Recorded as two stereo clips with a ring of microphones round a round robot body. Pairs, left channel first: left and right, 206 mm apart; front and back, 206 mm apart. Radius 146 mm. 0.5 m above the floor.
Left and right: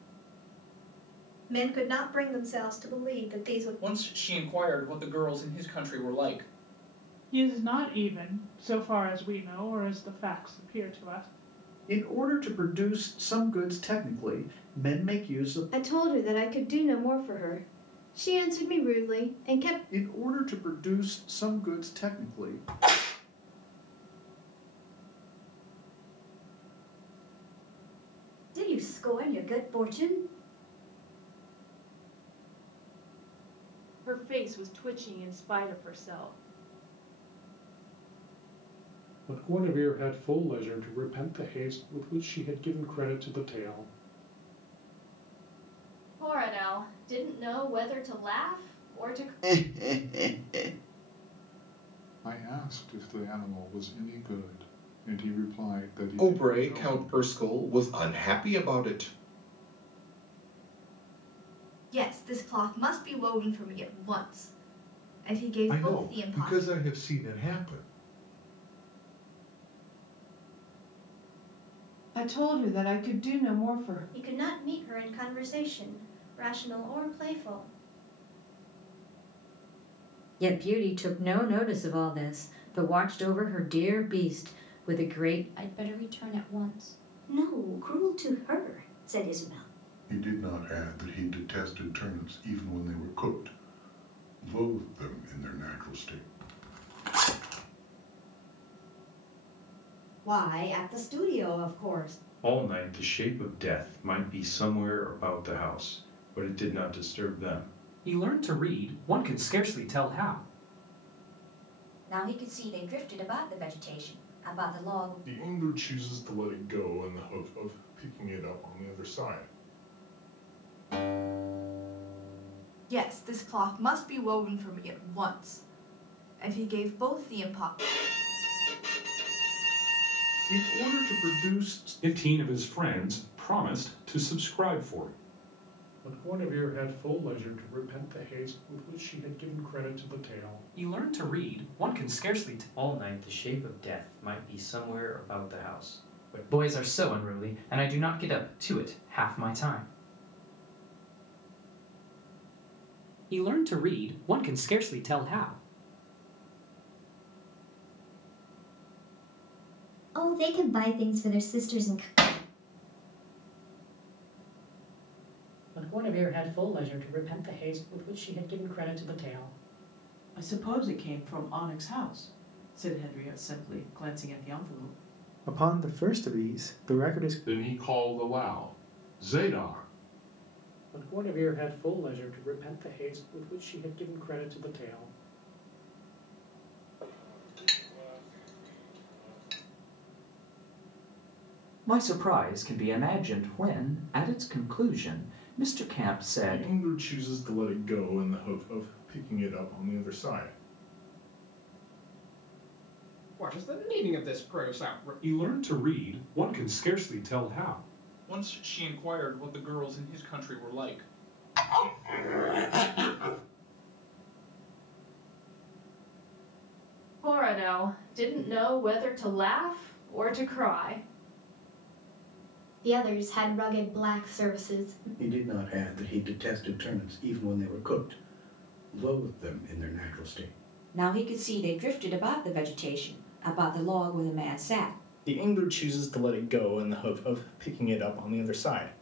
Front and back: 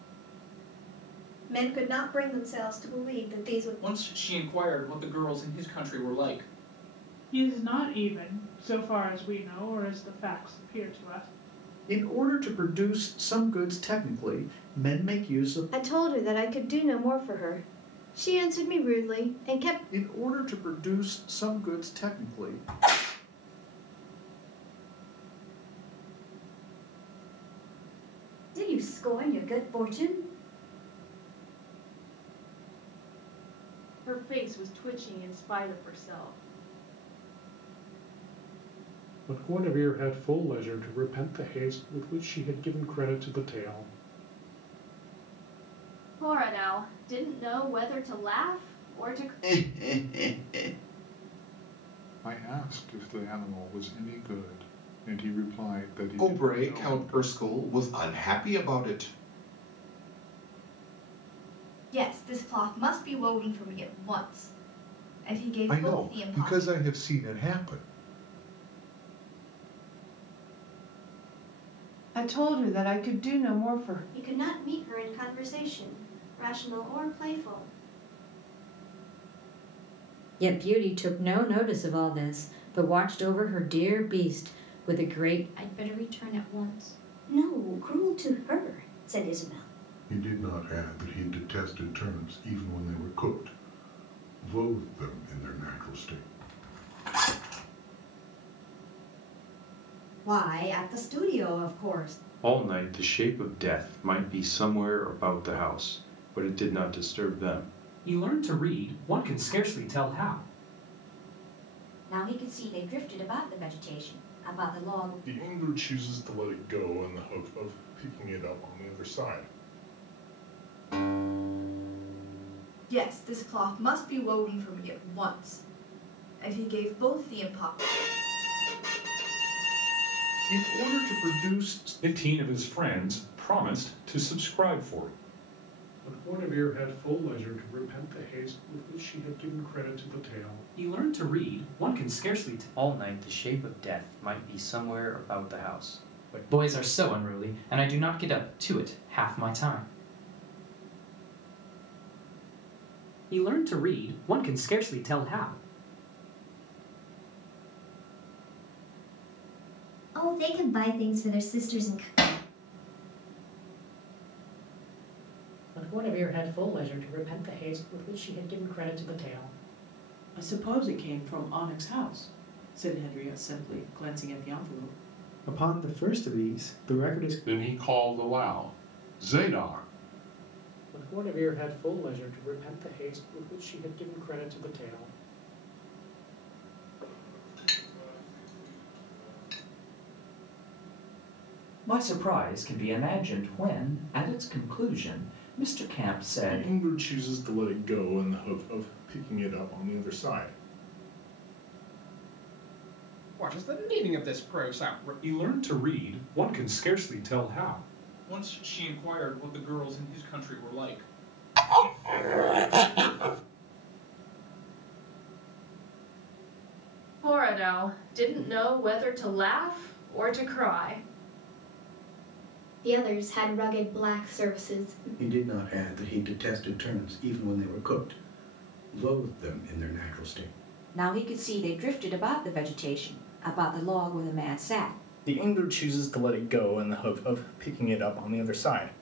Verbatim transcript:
Men could not bring themselves to believe that these would. Once she inquired what the girls in his country were like. He is not even, so far as we know or as the facts appear to us. In order to produce some goods technically, men make use of. I told her that I could do no more for her. She answered me rudely and kept. In order to produce some goods technically. Do you scorn your good fortune? Her face was twitching in spite of herself. But Guinevere had full leisure to repent the haste with which she had given credit to the tale. Coronel didn't know whether to laugh or to... I asked if the animal was any good, and he replied that he... Aubrey, Count Erskine, was unhappy about it. Yes, this cloth must be woven for me at once. And he gave I both know, the impossible... because I have seen it happen. I told her that I could do no more for her. You could not meet her in conversation, rational or playful. Yet Beauty took no notice of all this, but watched over her dear beast with a great... I'd better return at once. No, cruel to her, said Isabel. He did not add that he detested turnips even when they were cooked, loathed them in their natural state. Why, at the studio, of course. All night the shape of death might be somewhere about the house, but it did not disturb them. He learned to read, one can scarcely tell how. Now he could see they drifted about the vegetation, about the log. The angler chooses to let it go in the hope of picking it up on the other side. Yes, this cloth must be woven for me at once. And he gave both the impossible. In order to produce... Fifteen of his friends promised to subscribe for it. But Guinevere had full leisure to repent the haste with which she had given credit to the tale. He learned to read, one can scarcely... T All night the shape of death might be somewhere about the house. But boys are so unruly, and I do not get up to it half my time. He learned to read, one can scarcely tell how. Oh, they can buy things for their sisters and... But Guinevere had full leisure to repent the haste with which she had given credit to the tale. I suppose it came from Onyx House, said Henriette simply, glancing at the envelope. Upon the first of these, the record is... Then he called aloud, Zadar. But Guinevere had full leisure to repent the haste with which she had given credit to the tale. My surprise can be imagined when, at its conclusion, Mister Camp said... The angler chooses to let it go in the hope of picking it up on the other side. What is the meaning of this gross outrage? He learned to read, one can scarcely tell how. Once she inquired what the girls in his country were like. Coronel didn't know whether to laugh or to cry. The others had rugged black surfaces. He did not add that he detested turnips even when they were cooked, loathed them in their natural state. Now he could see they drifted about the vegetation, about the log where the man sat. The angler chooses to let it go in the hope of picking it up on the other side.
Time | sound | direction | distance
1.5 | a woman speaking | 90° right | 2.5 m
3.8 | a man speaking | 40° right | 2 m
7.3 | a woman speaking | 40° right | 0.7 m
11.9 | a man speaking | 155° right | 1.0 m
15.7 | a woman speaking | 50° left | 1.1 m
19.9 | a man speaking | 45° left | 1.0 m
22.7 | a crack | 20° right | 1.2 m
28.6 | a woman speaking | 100° right | 1.5 m
34.1 | a woman speaking | 55° right | 0.9 m
39.3 | a man speaking | 120° right | 1.0 m
46.2 | a woman speaking | 65° right | 2 m
49.4 | laughter | 25° right | 0.8 m
52.2 | a man speaking | 65° left | 0.8 m
56.2 | a man speaking | 30° right | 1.9 m
61.9 | a woman speaking | 80° right | 3 m
65.7 | a man speaking | 125° left | 0.7 m
72.2 | a woman speaking | 75° left | 1.2 m
74.1 | a woman speaking | 60° right | 2 m
80.4 | a woman speaking | straight behind | 0.7 m
85.6 | a woman speaking | 25° left | 1.4 m
87.3 | a woman speaking | 110° right | 1.5 m
90.1 | a man speaking | 60° right | 2.5 m
96.4 | a zipper | 90° right | 0.9 m
100.2 | a woman speaking | 150° right | 1.7 m
102.4 | a man speaking | 125° left | 1.0 m
108.0 | a man speaking | 70° right | 1.8 m
112.1 | a woman speaking | 60° right | 2 m
115.2 | a man speaking | 130° right | 1.5 m
120.9 | a guitar | 90° right | 2.5 m
122.9 | a woman speaking | 15° right | 1.8 m
127.8 | a violin | 65° left | 1.0 m
130.5 | a man speaking | 160° right | 1.1 m
132.0 | a man speaking | 135° right | 1.4 m
136.0 | a man speaking | 45° right | 2 m
140.8 | a man speaking | 55° right | 2 m
142.8 | a man speaking | 130° left | 0.9 m
146.5 | a man speaking | 160° left | 1.2 m
153.3 | a man speaking | 70° right | 0.7 m
160.2 | a woman speaking | 25° right | 2 m
162.2 | hammering | 60° right | 1.7 m
165.8 | a man speaking | 100° right | 1.8 m
170.4 | a woman speaking | straight behind | 1.5 m
175.5 | a man speaking | 30° right | 0.8 m
177.5 | a man speaking | 150° left | 0.9 m
180.9 | a man speaking | 30° left | 1.3 m
187.0 | a clink | 25° right | 1.5 m
191.9 | a man speaking | 70° right | 1.7 m
196.5 | a man speaking | 165° left | 1.3 m
203.4 | a man speaking | 175° left | 0.9 m
205.2 | a man speaking | 140° right | 1.2 m
208.3 | a man speaking | 50° right | 1.6 m
211.6 | a zipper | 115° left | 0.5 m
217.2 | a woman speaking | 170° right | 1.6 m
222.8 | a woman speaking | 125° right | 1.4 m
225.2 | a man speaking | 160° right | 1.1 m
230.9 | a woman speaking | 95° right | 0.8 m
235.3 | a man speaking | 35° left | 1.0 m